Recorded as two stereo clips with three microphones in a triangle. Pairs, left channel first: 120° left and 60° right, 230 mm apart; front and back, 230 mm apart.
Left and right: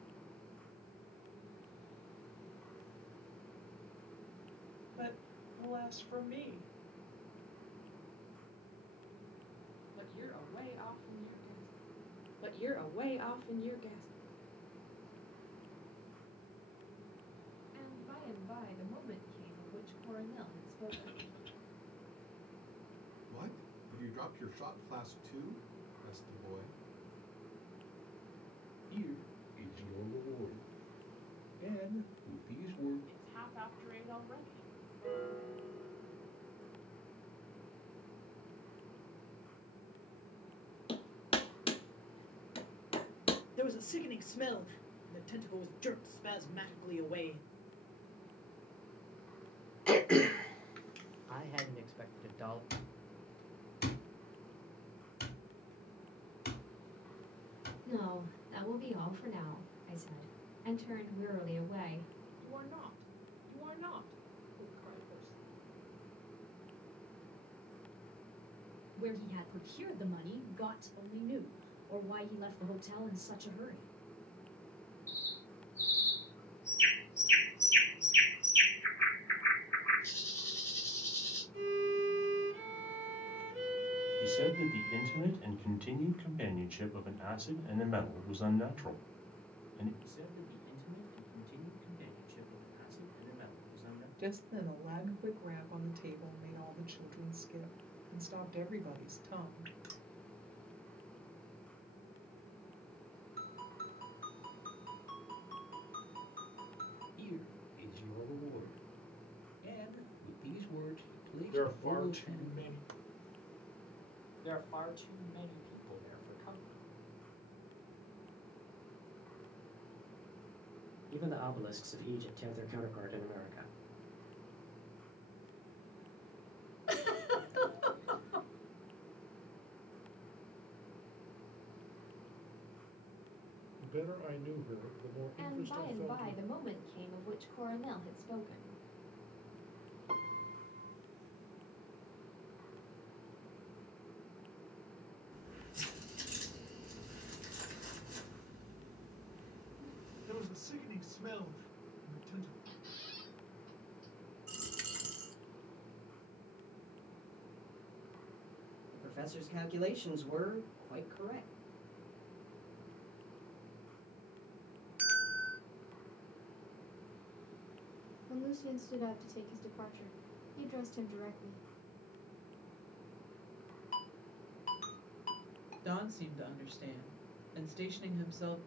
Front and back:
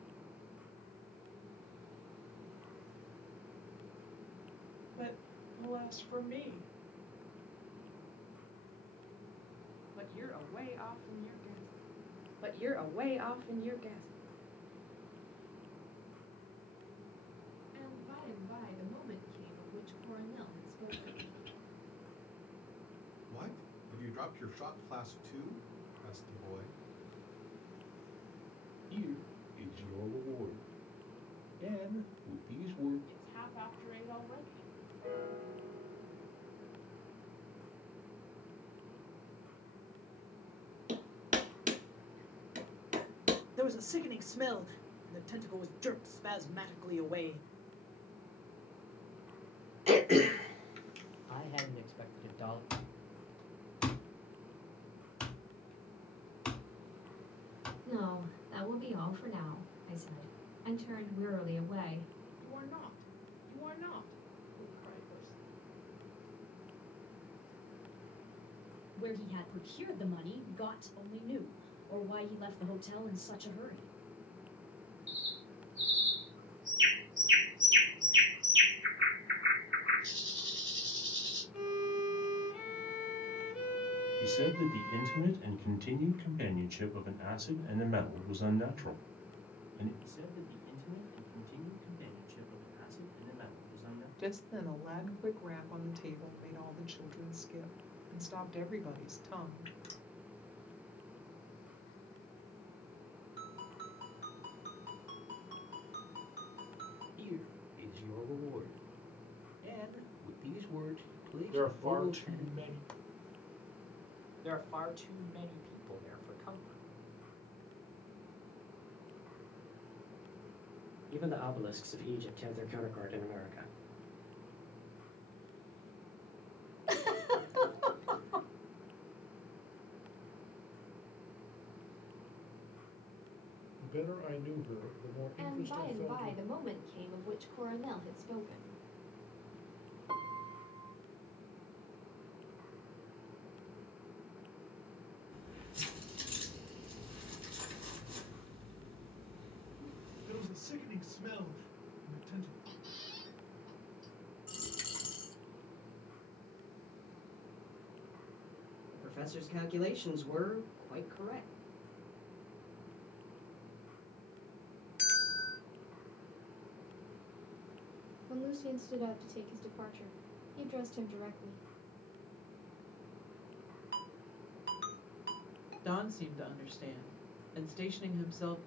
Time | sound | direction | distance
5.0 | a woman speaking | 35° right | 1.8 m
10.0 | a woman speaking | 75° left | 1.0 m
12.4 | a woman speaking | 110° left | 1.0 m
17.7 | a woman speaking | 155° right | 2.5 m
20.9 | a cough | 175° left | 1.5 m
23.3 | a man speaking | 100° right | 3 m
28.9 | a man speaking | 130° left | 1.0 m
33.1 | a woman speaking | 10° left | 1.2 m
35.0 | a piano | 145° right | 2 m
40.9 | hammering | 165° left | 0.8 m
43.6 | a man speaking | 110° left | 0.9 m
49.9 | throat clearing | 160° right | 1.4 m
51.3 | a man speaking | 20° left | 0.8 m
52.7 | an alarm clock | 85° left | 0.8 m
57.9 | a woman speaking | 110° right | 2.5 m
62.4 | a woman speaking | 20° right | 0.9 m
69.0 | a woman speaking | 50° right | 1.6 m
75.1 | a bird | 165° right | 1.6 m
81.5 | a violin | 95° right | 1.5 m
84.2 | a man speaking | 145° right | 2 m
90.0 | a man speaking | 105° right | 2.5 m
94.2 | a woman speaking | 90° right | 1.1 m
99.7 | dripping | 60° right | 1.1 m
103.4 | a ringtone | 110° right | 2.5 m
107.2 | a man speaking | 100° left | 1.1 m
111.5 | a man speaking | 130° left | 1.1 m
112.9 | chopping | 85° right | 0.6 m
114.4 | a man speaking | 90° left | 1.3 m
121.1 | a man speaking | 110° right | 0.9 m
126.9 | a giggle | 105° left | 0.9 m
133.8 | a man speaking | 30° right | 0.9 m
135.4 | a woman speaking | 160° left | 1.5 m
140.1 | a piano | 120° right | 0.5 m
145.3 | keys jangling | 110° right | 2.5 m
150.3 | a man speaking | 130° right | 2.5 m
152.7 | a squeak | 110° right | 2 m
154.5 | a dropped coin | 65° right | 0.6 m
158.9 | a man speaking | 90° right | 1.8 m
165.0 | a bell | 145° right | 1.2 m
168.3 | a woman speaking | 170° left | 1.3 m
173.9 | a ringtone | 170° left | 1.2 m
175.8 | a woman speaking | 80° right | 1.5 m